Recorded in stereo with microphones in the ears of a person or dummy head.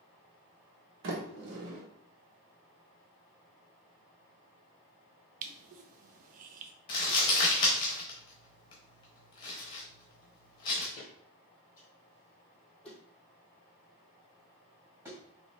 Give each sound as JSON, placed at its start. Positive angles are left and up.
{"t": 1.0, "sound": "a sliding door", "side_deg": -70, "distance_m": 1.3}
{"t": 5.4, "sound": "crushing", "side_deg": -45, "distance_m": 0.5}
{"t": 6.9, "sound": "crumpling", "side_deg": 25, "distance_m": 0.8}
{"t": 11.0, "sound": "footsteps", "side_deg": 30, "distance_m": 1.9}